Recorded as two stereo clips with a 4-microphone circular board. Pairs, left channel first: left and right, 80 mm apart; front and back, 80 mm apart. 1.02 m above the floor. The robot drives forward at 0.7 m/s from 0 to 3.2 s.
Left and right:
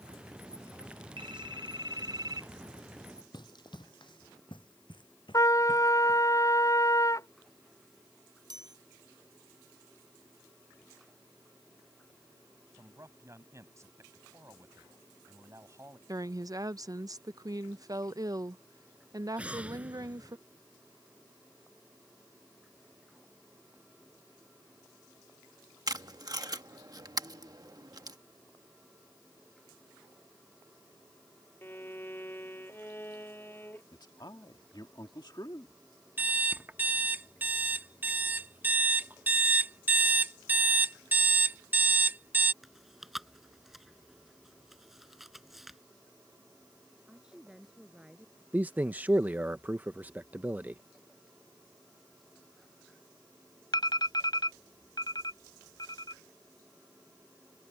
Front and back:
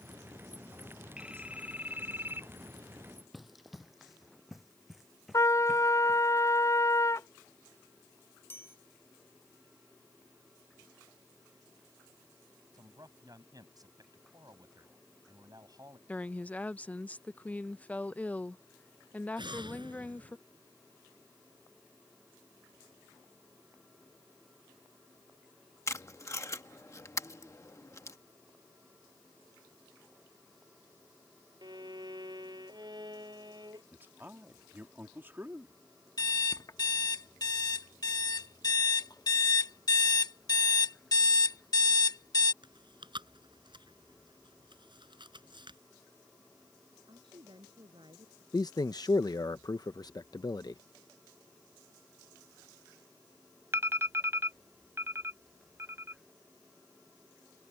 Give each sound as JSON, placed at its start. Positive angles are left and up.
{"t": 1.2, "sound": "a phone ringing", "azimuth_deg": -105}
{"t": 3.3, "sound": "running footsteps", "azimuth_deg": 90}
{"t": 5.3, "sound": "a trumpet", "azimuth_deg": 45}
{"t": 8.5, "sound": "a chime", "azimuth_deg": -60}
{"t": 12.7, "sound": "a man speaking", "azimuth_deg": -145}
{"t": 16.1, "sound": "a woman speaking", "azimuth_deg": -70}
{"t": 19.4, "sound": "an explosion", "azimuth_deg": -165}
{"t": 25.9, "sound": "tape being pulled", "azimuth_deg": -55}
{"t": 31.6, "sound": "a violin", "azimuth_deg": 150}
{"t": 33.9, "sound": "a man speaking", "azimuth_deg": 115}
{"t": 36.2, "sound": "an alarm clock", "azimuth_deg": -25}
{"t": 42.6, "sound": "chewing", "azimuth_deg": 180}
{"t": 47.1, "sound": "a woman speaking", "azimuth_deg": -170}
{"t": 48.5, "sound": "a man speaking", "azimuth_deg": -25}
{"t": 53.7, "sound": "an alarm", "azimuth_deg": 120}